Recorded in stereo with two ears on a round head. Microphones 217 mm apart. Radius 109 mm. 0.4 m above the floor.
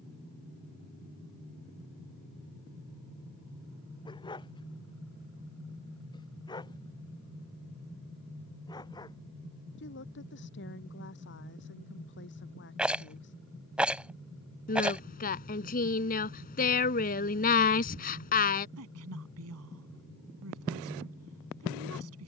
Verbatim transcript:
She looked at the staring glass eyes and complacent wax face. Mocha and Chino, they're really nice. I... That cannot be all, Ruth whispered. There must be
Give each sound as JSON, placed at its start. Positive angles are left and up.
{"t": 4.0, "sound": "a dog barking", "side_deg": 20}
{"t": 9.8, "sound": "a woman speaking", "side_deg": 50}
{"t": 12.8, "sound": "a rattle", "side_deg": -5}
{"t": 14.7, "sound": "singing", "side_deg": 35}
{"t": 18.8, "sound": "a woman speaking", "side_deg": -70}